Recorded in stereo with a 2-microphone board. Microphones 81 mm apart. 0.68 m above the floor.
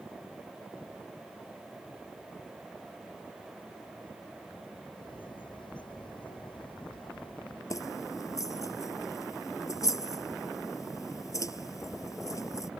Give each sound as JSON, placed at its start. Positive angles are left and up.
{"t": 5.0, "sound": "a bird", "side_deg": 80}
{"t": 7.7, "sound": "keys jangling", "side_deg": 40}